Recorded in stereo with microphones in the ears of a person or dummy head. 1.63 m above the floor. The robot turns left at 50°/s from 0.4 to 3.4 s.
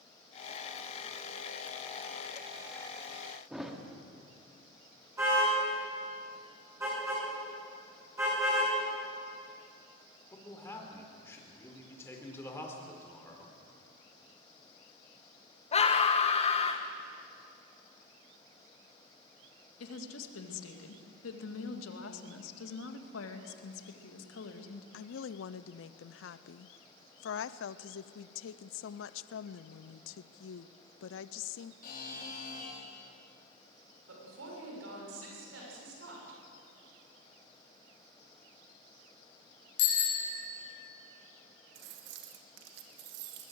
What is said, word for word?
What will happen? Should really be taken to the hospital tomorrow. It has just been stated that the male Gelasimus does not acquire his conspicuous colors. And I really wanted to make them happy, for I felt as if we'd taken so much from them when we took you, but I just seemed... But before they had gone six steps, he stopped.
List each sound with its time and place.
3.5 s a thud: 5° right (ahead or behind), 1.7 m
5.2 s a car horn: 15° right (ahead or behind), 9.5 m
10.3 s a man speaking: 15° left (ahead or behind), 4 m
15.7 s a scream: 35° left (ahead or behind), 1.6 m
19.8 s a woman speaking: 85° left, 2 m
24.9 s a woman speaking: 80° left, 0.6 m
31.8 s a buzzer: 45° left (ahead or behind), 4 m
34.1 s a woman speaking: 90° right, 6.5 m
39.8 s a bicycle bell: 65° left (ahead or behind), 6 m
41.8 s keys jangling: 70° right (ahead or behind), 2 m